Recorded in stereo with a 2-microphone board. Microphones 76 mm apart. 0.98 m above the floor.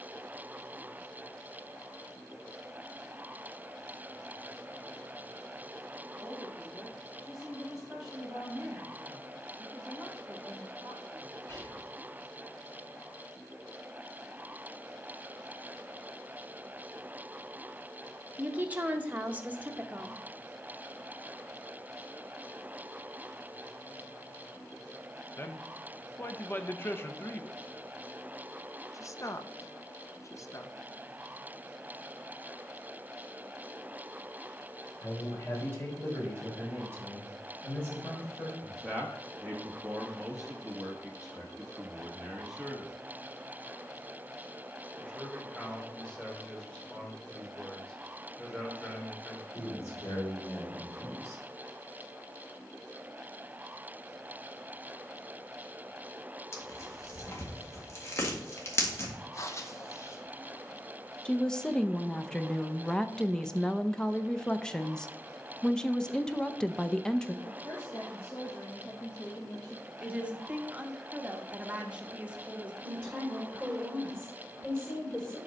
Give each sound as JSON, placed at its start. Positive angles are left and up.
{"t": 6.1, "sound": "a woman speaking", "side_deg": -5, "distance_m": 1.6}
{"t": 11.5, "sound": "whispering", "side_deg": 35, "distance_m": 3.5}
{"t": 18.4, "sound": "a woman speaking", "side_deg": -25, "distance_m": 0.9}
{"t": 25.4, "sound": "a man speaking", "side_deg": 30, "distance_m": 0.7}
{"t": 28.9, "sound": "a woman speaking", "side_deg": 45, "distance_m": 0.6}
{"t": 35.0, "sound": "a man speaking", "side_deg": 25, "distance_m": 3.5}
{"t": 38.6, "sound": "a man speaking", "side_deg": -5, "distance_m": 1.0}
{"t": 45.0, "sound": "a man speaking", "side_deg": 10, "distance_m": 3.5}
{"t": 49.5, "sound": "a man speaking", "side_deg": 35, "distance_m": 4.0}
{"t": 56.5, "sound": "tearing paper", "side_deg": 40, "distance_m": 1.7}
{"t": 59.3, "sound": "breathing", "side_deg": 40, "distance_m": 0.9}
{"t": 61.2, "sound": "a woman speaking", "side_deg": 10, "distance_m": 0.5}
{"t": 67.4, "sound": "a woman speaking", "side_deg": 35, "distance_m": 1.4}
{"t": 70.0, "sound": "a woman speaking", "side_deg": -15, "distance_m": 1.2}
{"t": 72.8, "sound": "a woman speaking", "side_deg": 10, "distance_m": 4.0}